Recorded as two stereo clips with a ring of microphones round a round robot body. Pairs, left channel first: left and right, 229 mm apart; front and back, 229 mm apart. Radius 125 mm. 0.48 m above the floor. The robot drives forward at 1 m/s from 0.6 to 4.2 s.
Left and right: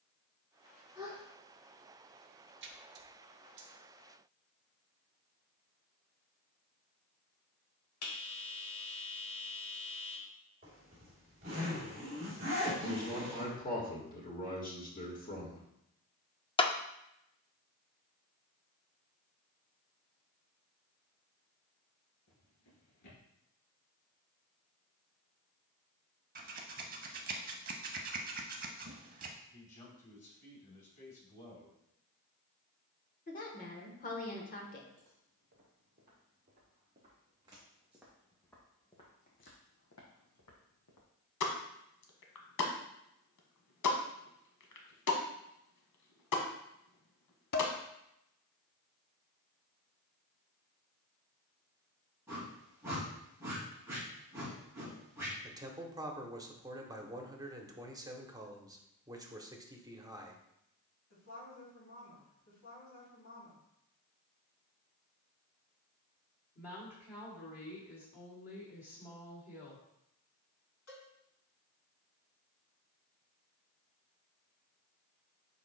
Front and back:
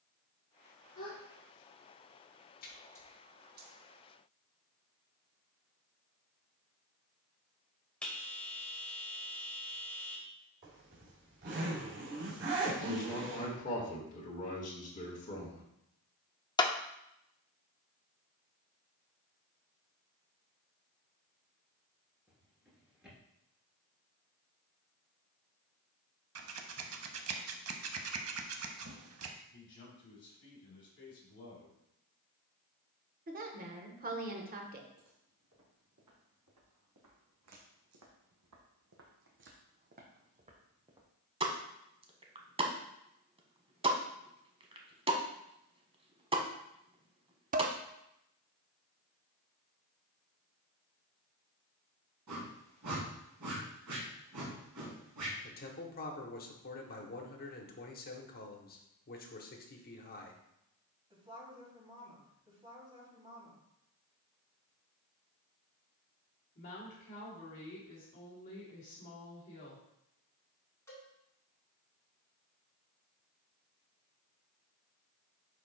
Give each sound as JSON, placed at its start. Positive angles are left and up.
{"t": 0.9, "sound": "a gasp", "azimuth_deg": -15, "distance_m": 3.5}
{"t": 2.6, "sound": "a splash", "azimuth_deg": -50, "distance_m": 0.8}
{"t": 8.0, "sound": "a bell", "azimuth_deg": 85, "distance_m": 1.5}
{"t": 10.6, "sound": "a zipper", "azimuth_deg": -145, "distance_m": 2.5}
{"t": 12.8, "sound": "a man speaking", "azimuth_deg": 45, "distance_m": 1.6}
{"t": 16.6, "sound": "a clap", "azimuth_deg": 50, "distance_m": 0.6}
{"t": 22.3, "sound": "a drawer", "azimuth_deg": 95, "distance_m": 3.0}
{"t": 26.4, "sound": "scissors", "azimuth_deg": -145, "distance_m": 0.6}
{"t": 29.5, "sound": "a man speaking", "azimuth_deg": 35, "distance_m": 3.5}
{"t": 33.3, "sound": "a woman speaking", "azimuth_deg": 140, "distance_m": 1.3}
{"t": 35.0, "sound": "footsteps", "azimuth_deg": -140, "distance_m": 3.5}
{"t": 41.4, "sound": "a pop", "azimuth_deg": 115, "distance_m": 1.1}
{"t": 47.5, "sound": "dishes clattering", "azimuth_deg": 130, "distance_m": 0.7}
{"t": 52.3, "sound": "a whoosh", "azimuth_deg": -170, "distance_m": 3.0}
{"t": 55.4, "sound": "a man speaking", "azimuth_deg": -25, "distance_m": 1.0}
{"t": 61.1, "sound": "a woman speaking", "azimuth_deg": 110, "distance_m": 3.0}
{"t": 66.5, "sound": "a woman speaking", "azimuth_deg": 50, "distance_m": 2.5}
{"t": 70.9, "sound": "a cowbell", "azimuth_deg": 75, "distance_m": 4.0}